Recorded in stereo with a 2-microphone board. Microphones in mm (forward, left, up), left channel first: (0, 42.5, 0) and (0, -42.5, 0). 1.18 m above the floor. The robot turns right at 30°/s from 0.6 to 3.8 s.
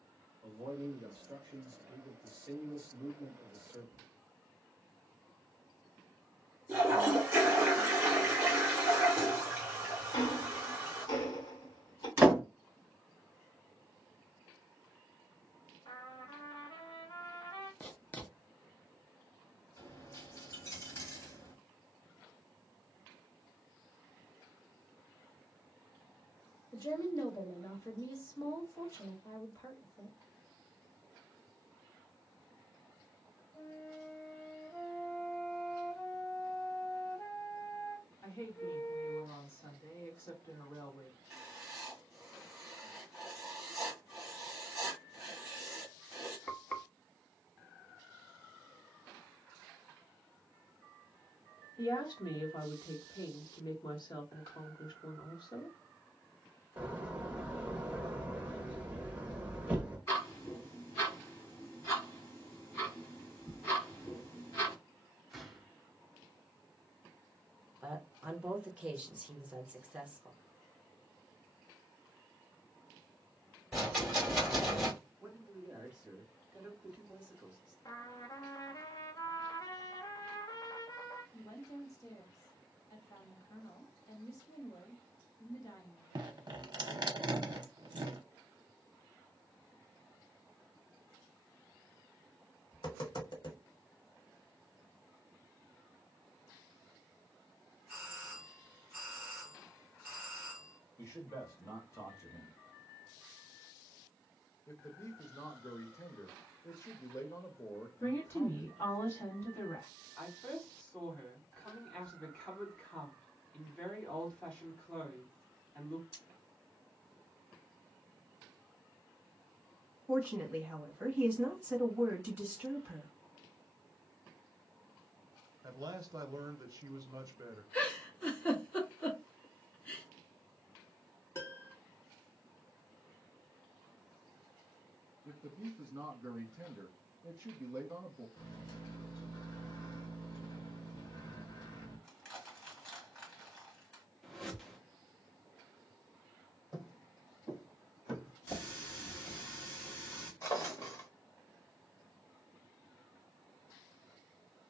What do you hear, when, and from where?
0.4 s a man speaking: 95° right, 1.6 m; by 4.1 s straight ahead, 1.6 m
6.7 s a toilet flushing: 20° right (ahead or behind), 1.8 m
10.1 s ticking: 60° left (ahead or behind), 1.1 m
12.2 s a door slam: 20° right (ahead or behind), 1.4 m
15.8 s a trumpet: 65° left (ahead or behind), 1.0 m
17.8 s writing: 20° left (ahead or behind), 0.5 m
19.8 s a dropped coin: 35° left (ahead or behind), 1.6 m
26.7 s a woman speaking: 40° left (ahead or behind), 1.4 m
33.5 s a flute: 35° left (ahead or behind), 1.0 m
38.2 s a woman speaking: 30° left (ahead or behind), 1.3 m
41.3 s writing: 5° right (ahead or behind), 1.7 m
46.5 s frying: 15° left (ahead or behind), 0.7 m
51.8 s a woman speaking: 60° left (ahead or behind), 1.0 m
56.8 s a door slam: 20° right (ahead or behind), 0.9 m
60.1 s ticking: 30° left (ahead or behind), 1.9 m
65.3 s a gunshot: 5° right (ahead or behind), 0.9 m
67.8 s a woman speaking: 15° right (ahead or behind), 0.8 m
73.7 s a rattle: 5° right (ahead or behind), 1.8 m
75.2 s a man speaking: 15° right (ahead or behind), 1.7 m
77.8 s a trumpet: 45° left (ahead or behind), 0.6 m
81.3 s a woman speaking: 45° left (ahead or behind), 1.4 m
86.2 s dripping: 55° right (ahead or behind), 0.6 m
92.7 s tapping: 75° left (ahead or behind), 1.1 m
97.9 s a doorbell: 15° right (ahead or behind), 2 m
101.0 s a man speaking: 35° left (ahead or behind), 1.4 m
104.7 s a man speaking: 35° left (ahead or behind), 0.6 m
108.0 s a woman speaking: 25° left (ahead or behind), 1.9 m
110.2 s a woman speaking: 10° left (ahead or behind), 1.7 m
116.1 s cutlery clinking: 70° left (ahead or behind), 0.7 m
120.1 s a woman speaking: 20° right (ahead or behind), 1.3 m
125.6 s a man speaking: 45° right (ahead or behind), 0.6 m
127.7 s a giggle: 20° left (ahead or behind), 0.9 m
131.3 s a piano: 30° left (ahead or behind), 0.7 m
135.2 s a man speaking: 25° right (ahead or behind), 1.3 m
138.4 s a microwave: 55° left (ahead or behind), 1.1 m
142.1 s crushing: 10° left (ahead or behind), 1.6 m
144.2 s a whoosh: 5° left (ahead or behind), 0.7 m
146.7 s footsteps: centre (ahead or behind), 2 m; by 148.3 s 10° right (ahead or behind), 1.5 m
148.5 s a running tap: 25° left (ahead or behind), 1.4 m
150.4 s a drawer: 35° left (ahead or behind), 0.7 m